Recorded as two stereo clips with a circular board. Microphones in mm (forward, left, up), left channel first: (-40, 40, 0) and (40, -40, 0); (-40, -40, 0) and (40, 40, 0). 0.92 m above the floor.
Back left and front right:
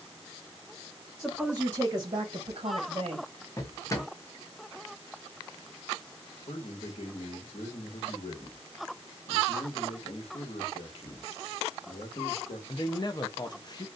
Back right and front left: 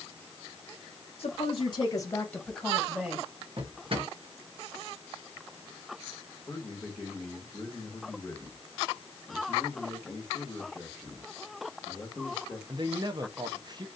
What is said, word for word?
Suppose you take us back to Peconic Bay. Certainly they gave me written heavy written. It's no direct any further adjustments. I let them instruct. And they never thought of ship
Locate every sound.
1.2 s a woman speaking: 130° right, 0.8 m; by 3.3 s 25° right, 1.0 m
3.6 s a drawer: 75° left, 0.9 m
6.5 s a man speaking: 145° left, 1.0 m
12.7 s a man speaking: 90° left, 0.5 m